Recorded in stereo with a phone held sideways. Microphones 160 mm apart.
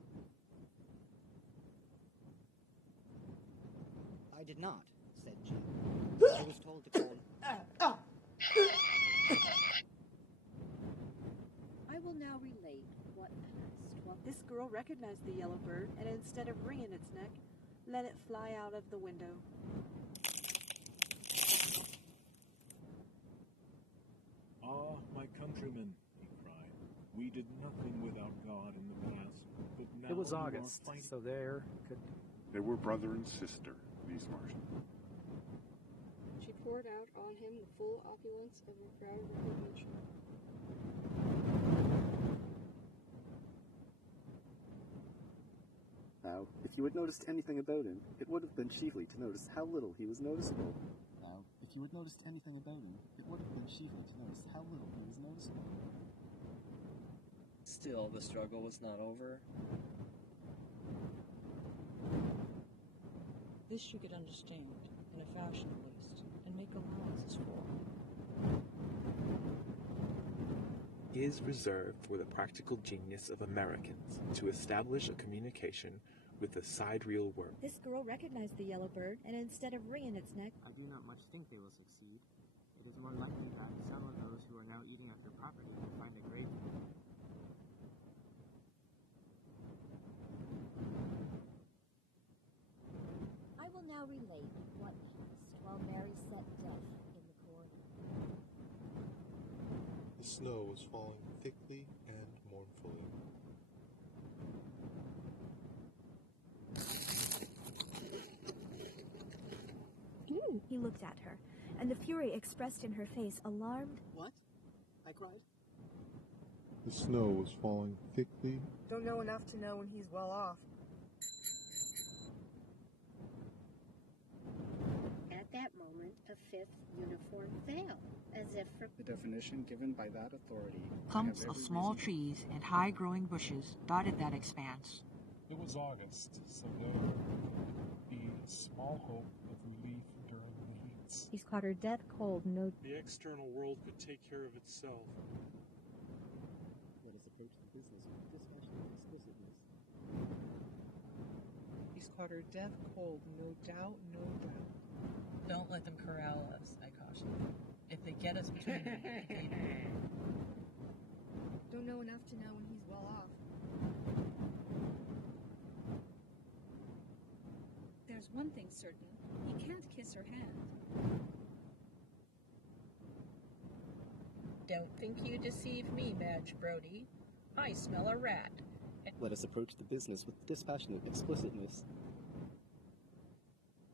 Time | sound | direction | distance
4.3 | a man speaking | 45° right (ahead or behind) | ?
6.2 | a shout | 15° left (ahead or behind) | ?
8.4 | a scream | 65° left (ahead or behind) | ?
11.9 | a woman speaking | 65° left (ahead or behind) | ?
14.2 | a woman speaking | 5° right (ahead or behind) | ?
20.1 | a crack | 45° left (ahead or behind) | ?
24.6 | a man speaking | 55° right (ahead or behind) | ?
30.1 | a man speaking | 10° left (ahead or behind) | ?
32.5 | a man speaking | 10° left (ahead or behind) | ?
36.4 | a woman speaking | 65° left (ahead or behind) | ?
46.2 | a man speaking | 15° left (ahead or behind) | ?
51.2 | a man speaking | 30° left (ahead or behind) | ?
57.7 | a man speaking | 80° left | ?
63.7 | a woman speaking | 40° right (ahead or behind) | ?
71.1 | a man speaking | 80° left | ?
77.6 | a woman speaking | 50° right (ahead or behind) | ?
80.6 | a man speaking | 25° right (ahead or behind) | ?
93.6 | a woman speaking | 30° right (ahead or behind) | ?
100.2 | a man speaking | 50° left (ahead or behind) | ?
106.8 | chewing | 70° right (ahead or behind) | ?
110.7 | a woman speaking | 10° left (ahead or behind) | ?
114.1 | a man speaking | 30° left (ahead or behind) | ?
116.8 | a man speaking | 45° right (ahead or behind) | ?
118.9 | a woman speaking | 15° left (ahead or behind) | ?
121.2 | a bicycle bell | 75° right (ahead or behind) | ?
125.3 | a woman speaking | 70° right (ahead or behind) | ?
129.0 | a man speaking | 65° right (ahead or behind) | ?
131.1 | a woman speaking | 5° right (ahead or behind) | ?
135.5 | a man speaking | 45° left (ahead or behind) | ?
141.3 | a woman speaking | 10° left (ahead or behind) | ?
142.8 | a man speaking | 75° right (ahead or behind) | ?
147.0 | a man speaking | 50° right (ahead or behind) | ?
151.9 | a woman speaking | 60° right (ahead or behind) | ?
155.5 | a woman speaking | 85° left | ?
158.6 | laughter | 10° right (ahead or behind) | ?
161.7 | a woman speaking | 70° left (ahead or behind) | ?
168.1 | a woman speaking | 70° right (ahead or behind) | ?
174.7 | a woman speaking | 85° right | ?
179.2 | a man speaking | 40° right (ahead or behind) | ?